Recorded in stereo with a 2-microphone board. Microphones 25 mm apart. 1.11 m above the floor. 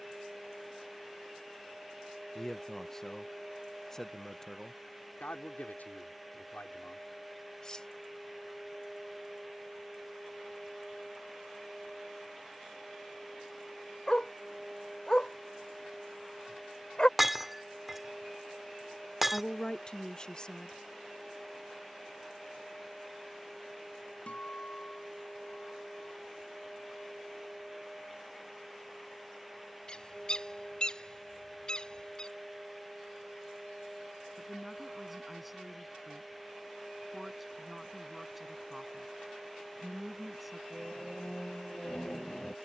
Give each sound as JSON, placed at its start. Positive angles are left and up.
{"t": 2.4, "sound": "a man speaking", "side_deg": 20}
{"t": 5.2, "sound": "a man speaking", "side_deg": 80}
{"t": 7.6, "sound": "cutlery clinking", "side_deg": 30}
{"t": 14.1, "sound": "a dog barking", "side_deg": 30}
{"t": 17.2, "sound": "breaking glass", "side_deg": -5}
{"t": 19.3, "sound": "a woman speaking", "side_deg": 30}
{"t": 24.3, "sound": "a guitar", "side_deg": 50}
{"t": 29.9, "sound": "a bird", "side_deg": 30}
{"t": 34.4, "sound": "a woman speaking", "side_deg": -5}
{"t": 40.7, "sound": "a squeak", "side_deg": 70}